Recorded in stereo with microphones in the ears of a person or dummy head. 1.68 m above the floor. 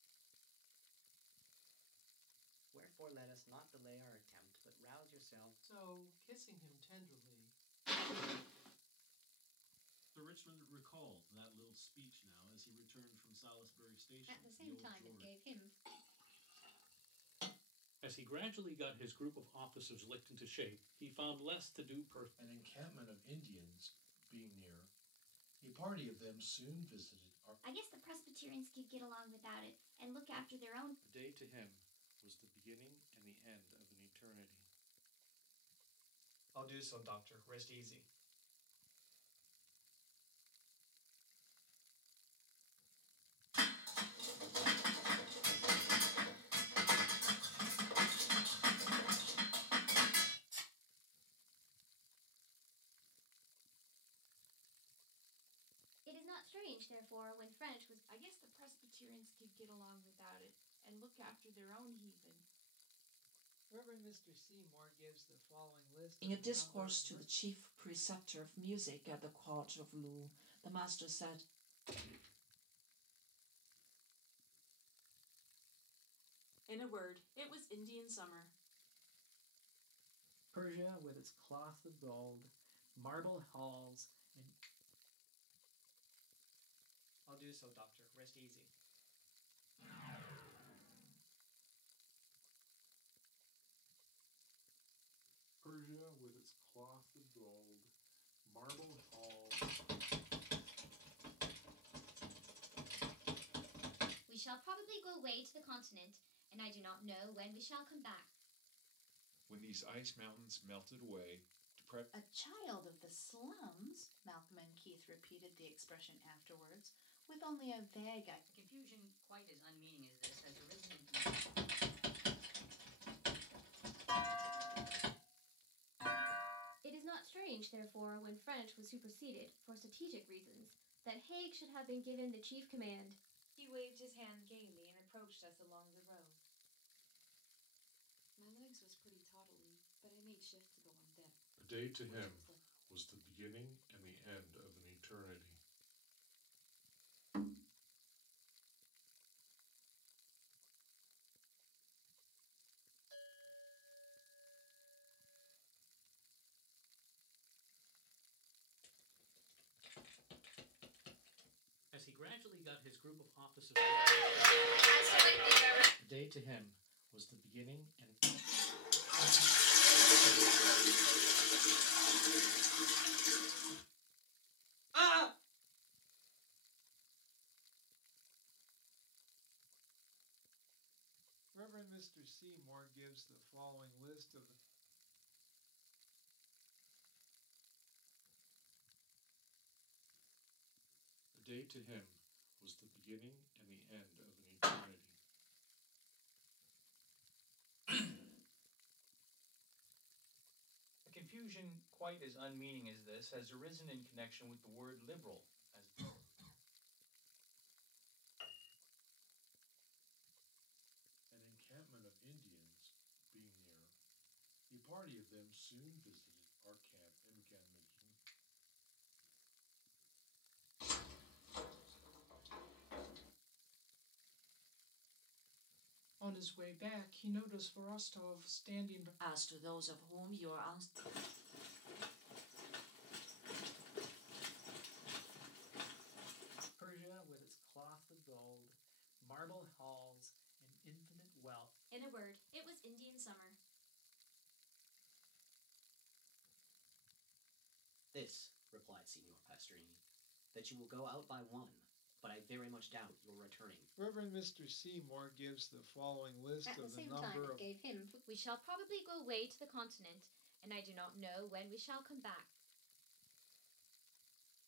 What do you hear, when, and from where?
2.7 s a man speaking: 60° right (ahead or behind), 0.7 m
5.6 s a woman speaking: 35° left (ahead or behind), 1.1 m
7.9 s a zipper: 5° left (ahead or behind), 0.6 m
10.2 s a man speaking: 15° right (ahead or behind), 2 m
14.3 s a woman speaking: 40° right (ahead or behind), 1.0 m
15.8 s a clink: 15° right (ahead or behind), 0.8 m
18.0 s a man speaking: 40° right (ahead or behind), 0.6 m
22.4 s a man speaking: 15° right (ahead or behind), 1.8 m
27.6 s a woman speaking: 35° right (ahead or behind), 1.2 m
31.0 s a man speaking: 35° right (ahead or behind), 0.5 m
36.5 s a man speaking: 15° right (ahead or behind), 1.7 m
43.5 s dishes clattering: 10° right (ahead or behind), 2 m
50.5 s a thud: 15° right (ahead or behind), 2 m
56.1 s a woman speaking: 40° right (ahead or behind), 0.7 m
58.1 s a woman speaking: 20° right (ahead or behind), 1.1 m
63.7 s a man speaking: 35° right (ahead or behind), 1.6 m
66.2 s a woman speaking: 40° right (ahead or behind), 0.5 m
71.9 s a gunshot: 30° right (ahead or behind), 0.5 m
76.7 s a woman speaking: 25° left (ahead or behind), 1.1 m
80.5 s a man speaking: 75° right (ahead or behind), 0.5 m
84.6 s a finger snap: 5° left (ahead or behind), 1.3 m
87.3 s a man speaking: 40° right (ahead or behind), 1.6 m
89.8 s a whoosh: 35° left (ahead or behind), 2.0 m
95.6 s a man speaking: 10° left (ahead or behind), 1.0 m
98.7 s a rattle: 15° right (ahead or behind), 1.6 m
104.3 s a woman speaking: 40° right (ahead or behind), 1.1 m
109.5 s a man speaking: 40° right (ahead or behind), 0.6 m
112.1 s a woman speaking: 30° left (ahead or behind), 0.8 m
118.5 s a man speaking: 65° right (ahead or behind), 1.3 m
120.2 s a rattle: 35° right (ahead or behind), 1.3 m
124.1 s a clunk: 20° right (ahead or behind), 1.8 m
126.8 s a woman speaking: 50° right (ahead or behind), 0.8 m
133.6 s a woman speaking: 30° right (ahead or behind), 1.6 m
138.4 s a woman speaking: 35° left (ahead or behind), 1.0 m
141.6 s a man speaking: 15° right (ahead or behind), 1.5 m
147.3 s knocking: 30° right (ahead or behind), 1.7 m
153.1 s a bell: 55° right (ahead or behind), 1.4 m
158.8 s a rattle: 30° left (ahead or behind), 0.8 m
161.9 s a man speaking: 50° right (ahead or behind), 0.8 m
163.8 s a clap: 65° right (ahead or behind), 0.9 m
166.0 s a man speaking: 20° right (ahead or behind), 0.8 m
168.2 s a toilet flushing: 65° left (ahead or behind), 0.6 m
174.9 s a scream: 70° right (ahead or behind), 0.9 m
181.5 s a man speaking: 65° right (ahead or behind), 0.7 m
191.3 s a man speaking: 35° right (ahead or behind), 1.0 m
194.6 s a door slam: 5° right (ahead or behind), 0.8 m
197.9 s throat clearing: 30° right (ahead or behind), 2.0 m
201.1 s a man speaking: 20° right (ahead or behind), 1.6 m
206.0 s a cough: 75° right (ahead or behind), 1.3 m
208.4 s a piano: 85° left, 0.6 m
211.3 s a man speaking: 35° right (ahead or behind), 1.2 m
218.3 s a finger snap: 20° right (ahead or behind), 0.9 m
220.8 s a cupboard door: 65° left (ahead or behind), 1.0 m
226.2 s a woman speaking: 50° right (ahead or behind), 1.0 m
229.2 s a woman speaking: 60° right (ahead or behind), 1.0 m
230.9 s a rattle: 20° left (ahead or behind), 0.5 m
236.8 s a man speaking: 55° left (ahead or behind), 0.9 m
241.9 s a woman speaking: 70° right (ahead or behind), 1.1 m
248.1 s a man speaking: 30° right (ahead or behind), 0.9 m
254.0 s a man speaking: 60° left (ahead or behind), 0.5 m
256.6 s a woman speaking: 15° left (ahead or behind), 1.1 m
258.3 s a woman speaking: 40° right (ahead or behind), 0.5 m